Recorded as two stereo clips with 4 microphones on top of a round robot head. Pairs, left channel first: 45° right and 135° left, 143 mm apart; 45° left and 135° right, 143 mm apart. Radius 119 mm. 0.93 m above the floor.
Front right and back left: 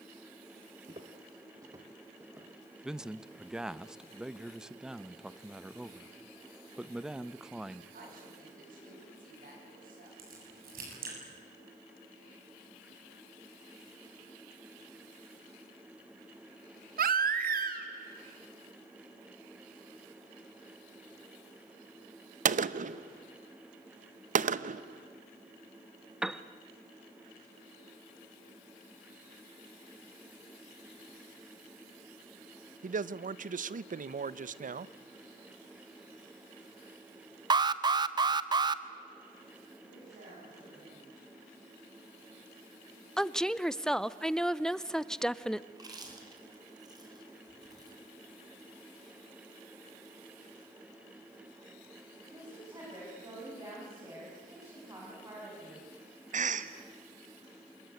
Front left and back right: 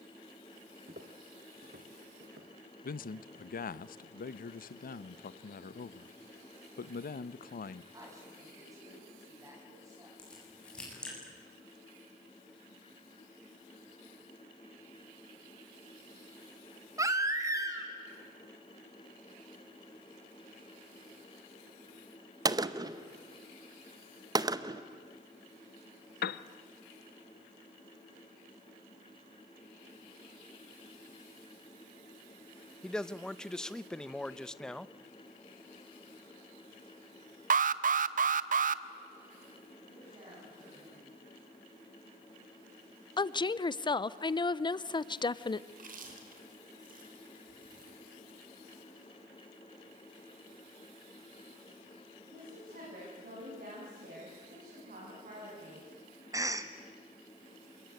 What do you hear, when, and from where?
0.9 s footsteps: 170° right, 1.4 m; by 2.5 s 145° right, 2.0 m
2.8 s a man speaking: 50° left, 0.8 m
7.9 s a woman speaking: 155° left, 9 m
10.2 s a crack: 125° left, 8 m
17.0 s a baby crying: 155° left, 2 m
22.4 s a gunshot: 160° left, 0.9 m
26.2 s a piano: 50° left, 0.6 m
32.8 s a man speaking: 130° left, 0.8 m
37.5 s an alarm: 160° right, 0.8 m
39.8 s a man speaking: 165° left, 9 m
43.2 s a woman speaking: 40° left, 0.7 m
45.7 s chewing: 160° right, 3.5 m
52.3 s a woman speaking: 155° right, 8 m
56.3 s a cough: 160° left, 1.4 m